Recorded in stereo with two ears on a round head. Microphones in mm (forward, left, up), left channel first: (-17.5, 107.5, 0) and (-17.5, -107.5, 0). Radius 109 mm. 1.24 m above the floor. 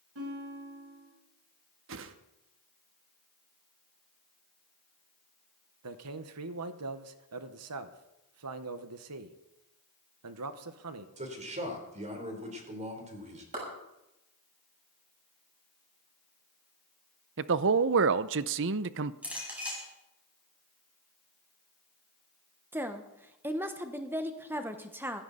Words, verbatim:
There came three white doves out of the south, flying over the sea, and drops of honey. Such a shot, the honor of which belonged to his... If the whole world should seem to come... Still, it must have been very clever to tell.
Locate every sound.
0.1 s a guitar: 60° right (ahead or behind), 8.5 m
1.9 s a whoosh: 50° right (ahead or behind), 0.9 m
5.8 s a man speaking: 65° right (ahead or behind), 1.1 m
11.2 s a man speaking: 30° right (ahead or behind), 3.5 m
13.5 s a clap: 25° right (ahead or behind), 7.5 m
17.4 s a man speaking: 45° right (ahead or behind), 0.5 m
19.2 s a clink: 5° right (ahead or behind), 6 m
22.7 s a woman speaking: 10° right (ahead or behind), 1.1 m